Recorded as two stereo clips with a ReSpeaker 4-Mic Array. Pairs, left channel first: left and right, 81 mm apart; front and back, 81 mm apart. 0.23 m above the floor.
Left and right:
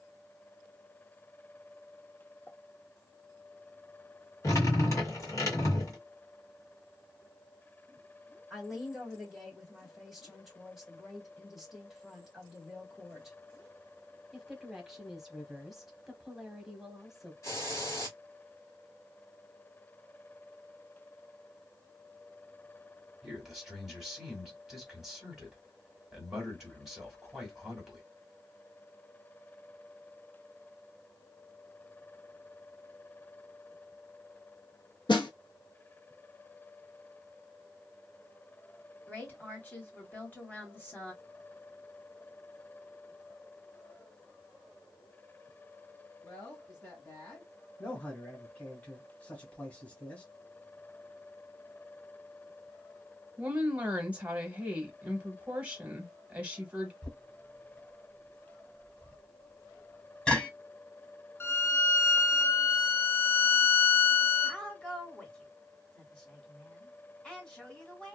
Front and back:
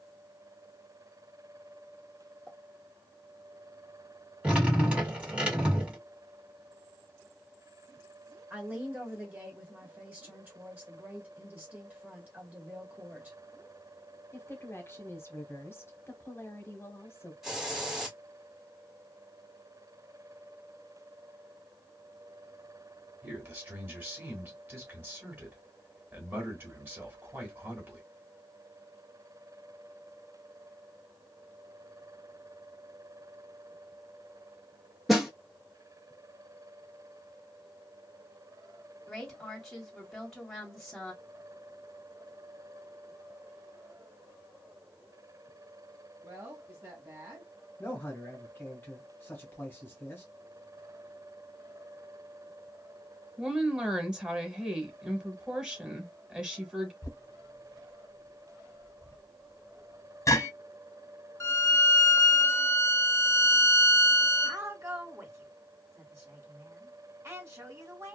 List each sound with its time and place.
2.5 s a pop: 85° left, 1.5 m
4.4 s dripping: 110° left, 1.6 m
8.5 s a woman speaking: 170° right, 1.6 m
14.3 s a woman speaking: 10° right, 1.0 m
17.4 s a hiss: 95° left, 1.4 m
23.2 s a man speaking: 170° right, 1.7 m
35.1 s a snare drum: 90° left, 0.8 m
39.1 s a woman speaking: 85° left, 1.4 m
46.2 s a woman speaking: 150° left, 1.3 m
47.8 s a man speaking: 35° left, 1.2 m
53.4 s a woman speaking: 125° right, 0.9 m
57.0 s knocking: 20° left, 1.2 m
61.4 s a violin: 40° left, 0.6 m
64.5 s a woman speaking: 160° left, 1.7 m